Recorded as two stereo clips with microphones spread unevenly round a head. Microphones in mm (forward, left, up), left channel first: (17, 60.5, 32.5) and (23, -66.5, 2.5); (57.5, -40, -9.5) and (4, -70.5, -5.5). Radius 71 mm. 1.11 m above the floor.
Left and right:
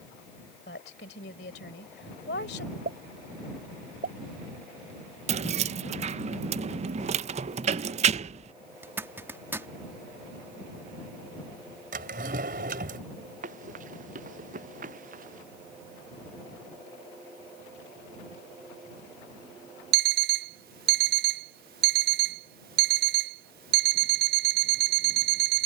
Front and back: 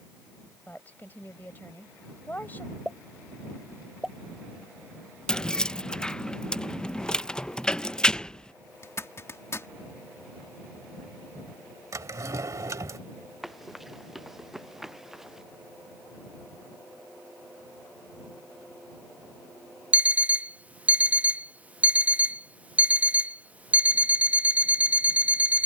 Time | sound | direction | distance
0.7 | a woman speaking | 105° left | ?
2.9 | a pop | 65° right | ?
5.3 | keys jangling | 50° right | ?
8.8 | a zipper | 15° right | ?
11.9 | a drawer | 125° right | ?
13.4 | running footsteps | 65° right | ?
19.9 | an alarm clock | 90° right | ?